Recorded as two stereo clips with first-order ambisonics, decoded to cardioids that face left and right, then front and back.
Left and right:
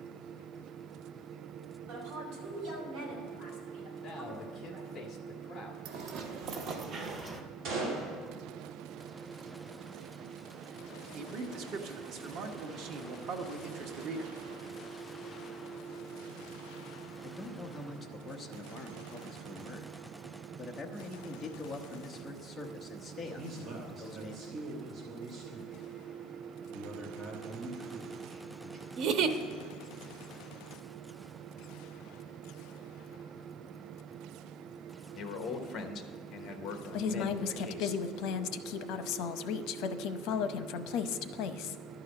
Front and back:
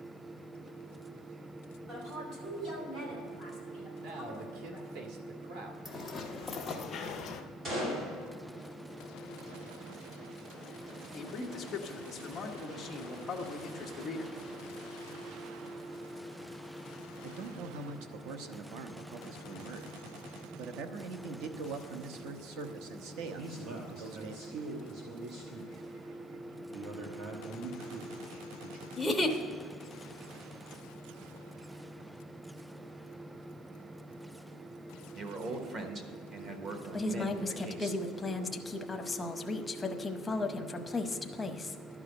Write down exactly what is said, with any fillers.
But upon two young men in the class made up. Now the kid faced the crowd. A brief description of this remarkable machine will probably interest the reader. I don't know how much the horse and the barn will help us from Earth, but if ever anything did go up from this Earth's surface and stay on this Earth's space, the other had only They were old friends and had worked. But his mind was kept busy with plans to keep out of Saul's reach, for the king followed him from place to place.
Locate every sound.
1.9 s a woman speaking: 120° right, 3.5 m; by 4.9 s 140° right, 7 m
4.0 s a man speaking: 160° left, 2 m
5.8 s footsteps: 90° right, 1.6 m; by 7.4 s 20° right, 1.0 m
7.7 s a gunshot: 125° right, 3 m
11.1 s a man speaking: 65° right, 1.2 m
17.2 s a man speaking: 165° left, 0.9 m
23.4 s a man speaking: 160° right, 1.2 m
29.0 s a giggle: 80° right, 0.7 m
35.1 s a man speaking: 130° left, 1.1 m
36.9 s a woman speaking: 80° left, 0.7 m